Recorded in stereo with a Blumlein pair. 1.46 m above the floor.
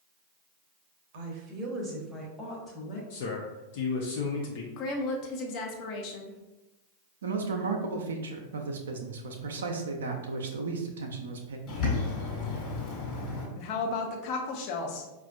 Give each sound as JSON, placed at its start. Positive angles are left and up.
{"t": 1.1, "sound": "a woman speaking", "azimuth_deg": -50, "distance_m": 0.9}
{"t": 3.1, "sound": "a man speaking", "azimuth_deg": 55, "distance_m": 0.5}
{"t": 4.7, "sound": "a woman speaking", "azimuth_deg": 40, "distance_m": 0.7}
{"t": 7.2, "sound": "a man speaking", "azimuth_deg": -65, "distance_m": 0.5}
{"t": 11.7, "sound": "a bird", "azimuth_deg": 30, "distance_m": 1.5}
{"t": 13.6, "sound": "a woman speaking", "azimuth_deg": 40, "distance_m": 0.7}